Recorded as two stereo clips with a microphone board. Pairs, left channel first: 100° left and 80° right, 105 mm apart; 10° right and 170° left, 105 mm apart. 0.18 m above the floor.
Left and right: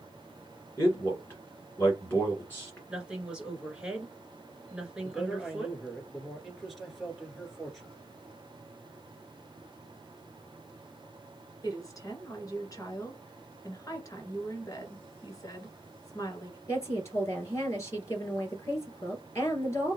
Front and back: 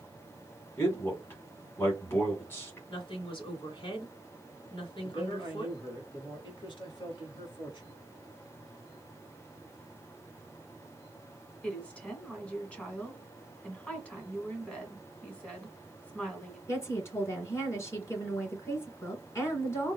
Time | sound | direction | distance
0.8 | a man speaking | 45° left | 2 m
2.9 | a woman speaking | straight ahead | 2 m
5.0 | a man speaking | 10° left | 2 m
11.6 | a woman speaking | 65° left | 1.9 m
16.7 | a woman speaking | 45° left | 2.5 m